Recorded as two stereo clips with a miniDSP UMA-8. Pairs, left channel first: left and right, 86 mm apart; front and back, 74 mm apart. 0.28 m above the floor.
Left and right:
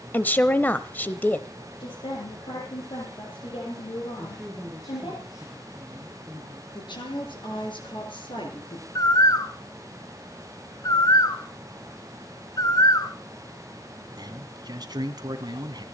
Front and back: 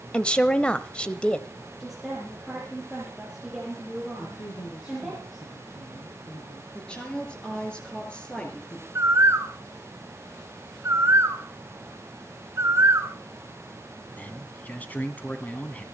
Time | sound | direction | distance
0.1 | a woman speaking | 55° left | 0.9 m
1.8 | a woman speaking | 90° left | 6 m
4.2 | a woman speaking | straight ahead | 4 m
6.8 | a woman speaking | 75° left | 5 m
8.9 | a bird | 130° left | 1.5 m
14.2 | a man speaking | 70° right | 2 m